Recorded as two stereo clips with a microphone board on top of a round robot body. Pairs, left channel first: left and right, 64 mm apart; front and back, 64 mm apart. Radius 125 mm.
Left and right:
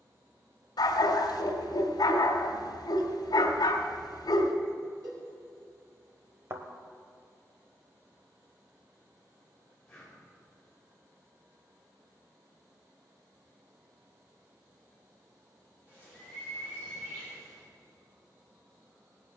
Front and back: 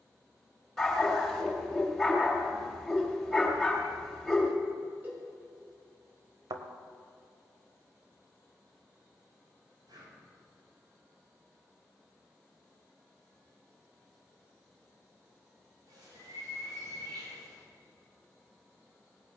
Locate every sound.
0.8 s a dog barking: 90° left, 1.7 m
5.0 s a cowbell: 115° right, 5 m
6.5 s a thud: 150° right, 0.9 m
9.9 s breathing: straight behind, 4 m
15.9 s a bird: 160° right, 6.5 m